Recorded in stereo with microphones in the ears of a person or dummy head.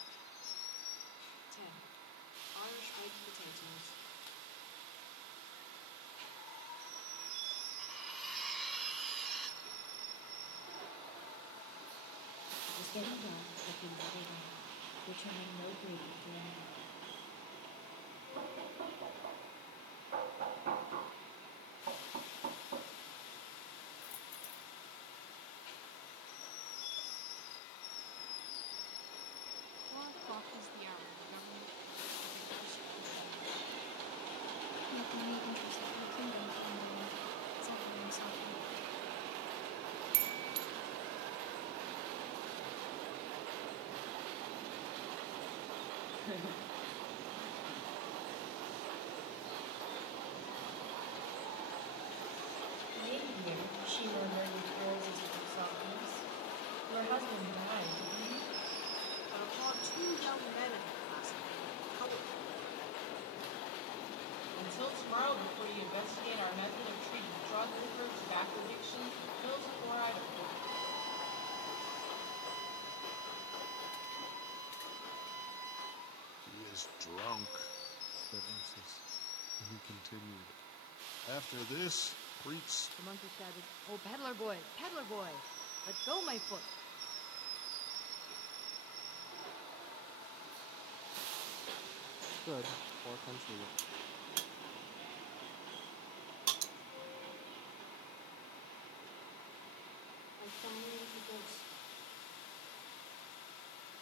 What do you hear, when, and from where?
1.5 s a woman speaking: 80° left, 3.5 m
7.8 s cutlery clinking: centre (ahead or behind), 5.5 m
12.7 s a woman speaking: 40° left (ahead or behind), 3 m
18.4 s knocking: 45° right (ahead or behind), 1.9 m
24.0 s a dropped coin: 70° left (ahead or behind), 3.5 m
29.9 s a woman speaking: 70° right (ahead or behind), 1.0 m
34.9 s a woman speaking: 80° left, 2.5 m
40.1 s a chime: 25° right (ahead or behind), 0.6 m
46.2 s laughter: 15° right (ahead or behind), 1.8 m
53.0 s a woman speaking: 40° right (ahead or behind), 6.5 m
59.3 s a woman speaking: 70° left (ahead or behind), 2.5 m
64.6 s a woman speaking: 35° left (ahead or behind), 7 m
70.5 s a violin: 20° right (ahead or behind), 5.5 m
76.5 s a man speaking: 20° left (ahead or behind), 0.6 m
83.0 s a woman speaking: 5° left (ahead or behind), 1.2 m
92.5 s a man speaking: 5° right (ahead or behind), 0.7 m
93.8 s a crack: 80° right, 0.9 m
100.4 s a woman speaking: 45° left (ahead or behind), 4 m